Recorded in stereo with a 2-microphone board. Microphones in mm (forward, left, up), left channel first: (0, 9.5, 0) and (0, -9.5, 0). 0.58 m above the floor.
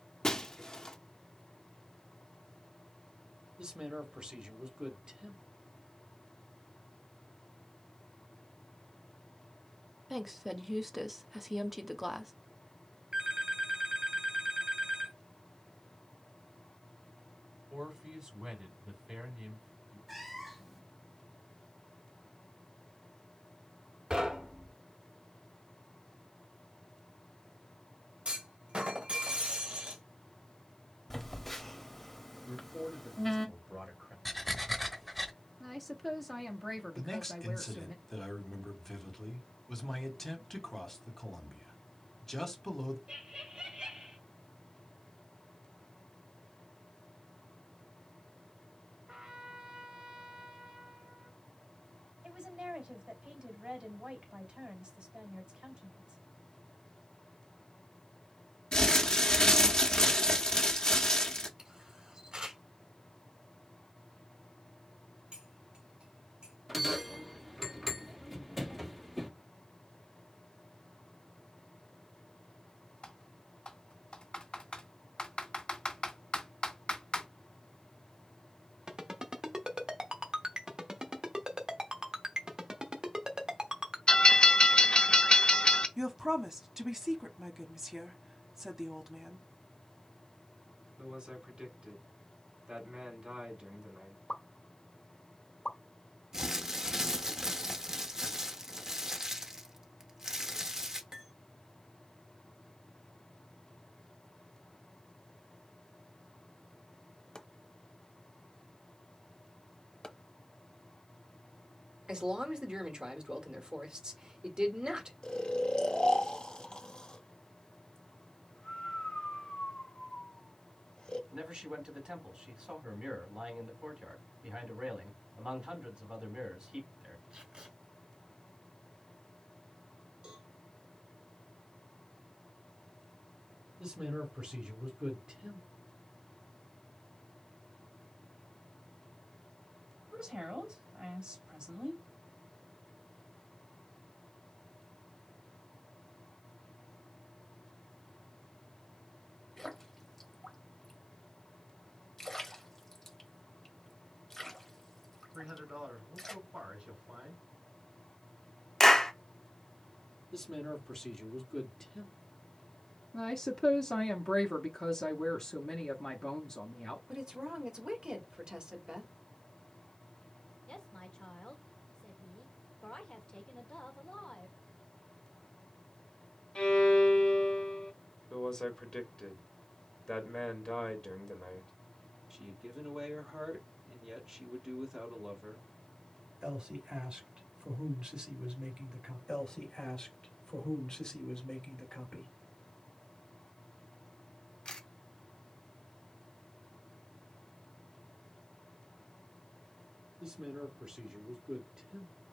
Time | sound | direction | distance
0.2 | breaking glass | 40° left (ahead or behind) | 0.6 m
3.6 | a man speaking | 50° right (ahead or behind) | 1.3 m
10.1 | a woman speaking | 10° right (ahead or behind) | 0.7 m
13.1 | a phone ringing | 55° right (ahead or behind) | 1.0 m
17.7 | a man speaking | 40° right (ahead or behind) | 2 m
20.1 | a cat meowing | 5° right (ahead or behind) | 1.1 m
24.1 | knocking | 60° right (ahead or behind) | 1.1 m
28.2 | a clunk | 80° right | 1.3 m
31.1 | a phone buzzing | 15° left (ahead or behind) | 0.8 m
32.5 | a man speaking | 5° left (ahead or behind) | 1.5 m
34.2 | breathing | centre (ahead or behind) | 0.8 m
35.6 | a woman speaking | 5° left (ahead or behind) | 0.9 m
37.0 | a man speaking | 20° left (ahead or behind) | 1.2 m
43.1 | laughter | 70° right (ahead or behind) | 2 m
49.1 | a trumpet | 50° right (ahead or behind) | 1.9 m
52.2 | a woman speaking | 65° right (ahead or behind) | 3 m
58.7 | crumpling | 50° left (ahead or behind) | 1.4 m
61.6 | a camera shutter | 50° right (ahead or behind) | 1.8 m
65.3 | cutlery clinking | 65° right (ahead or behind) | 2.5 m
66.7 | a bell | 5° right (ahead or behind) | 1.3 m
73.0 | typing on a keyboard | 80° left | 1.3 m
78.9 | a ringtone | 45° right (ahead or behind) | 0.9 m
84.1 | a bell | 60° left (ahead or behind) | 0.7 m
86.0 | a woman speaking | 20° right (ahead or behind) | 0.9 m
91.0 | a man speaking | 65° right (ahead or behind) | 2.5 m
94.3 | a pop | 65° left (ahead or behind) | 1.7 m
96.3 | crumpling | 30° right (ahead or behind) | 0.8 m
101.1 | cutlery clinking | 35° right (ahead or behind) | 0.6 m
107.3 | chopping | 45° left (ahead or behind) | 0.8 m
112.1 | a man speaking | 50° right (ahead or behind) | 1.6 m
115.2 | snoring | 60° left (ahead or behind) | 0.8 m
121.3 | a man speaking | 55° right (ahead or behind) | 3 m
127.3 | tape being pulled | 55° right (ahead or behind) | 3 m
130.2 | a cowbell | 75° right (ahead or behind) | 2.5 m
133.8 | a man speaking | 45° right (ahead or behind) | 2.5 m
140.1 | a woman speaking | 60° right (ahead or behind) | 3 m
149.6 | a splash | 20° left (ahead or behind) | 1.3 m
155.3 | a man speaking | 70° right (ahead or behind) | 3 m
158.8 | a clap | 30° left (ahead or behind) | 0.7 m
160.3 | a man speaking | 25° left (ahead or behind) | 1.2 m
163.1 | a woman speaking | 35° left (ahead or behind) | 0.8 m
167.1 | a woman speaking | 45° right (ahead or behind) | 1.4 m
170.7 | a woman speaking | 65° left (ahead or behind) | 1.4 m
176.6 | a violin | 80° left | 0.6 m
178.3 | a man speaking | 45° left (ahead or behind) | 1.4 m
182.3 | a man speaking | 30° right (ahead or behind) | 1.3 m
186.4 | a man speaking | 50° right (ahead or behind) | 3 m
189.3 | a man speaking | 45° left (ahead or behind) | 1.8 m
194.7 | a camera shutter | 60° left (ahead or behind) | 0.9 m
200.2 | a man speaking | 45° right (ahead or behind) | 0.9 m